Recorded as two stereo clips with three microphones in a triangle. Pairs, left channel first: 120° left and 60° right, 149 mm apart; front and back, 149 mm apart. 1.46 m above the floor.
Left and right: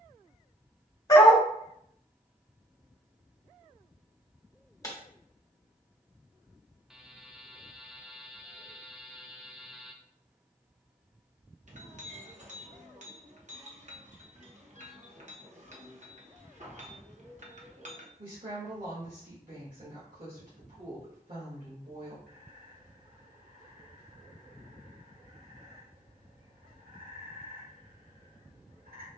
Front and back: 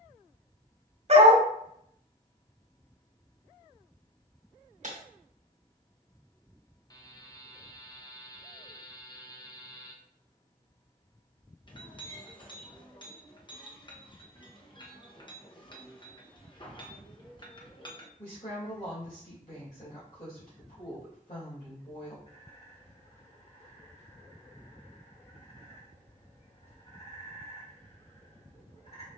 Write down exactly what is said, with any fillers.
We scrambled along the steep banks and got closer to the pool that foamed and boiled.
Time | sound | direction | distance
1.1 | a dog barking | 175° left | 1.4 m
4.8 | breaking glass | straight behind | 1.3 m
6.9 | a buzzer | 25° left | 0.7 m
11.7 | a clink | 50° right | 0.8 m
18.2 | a woman speaking | 35° right | 2.5 m
22.3 | a bird | 50° right | 1.9 m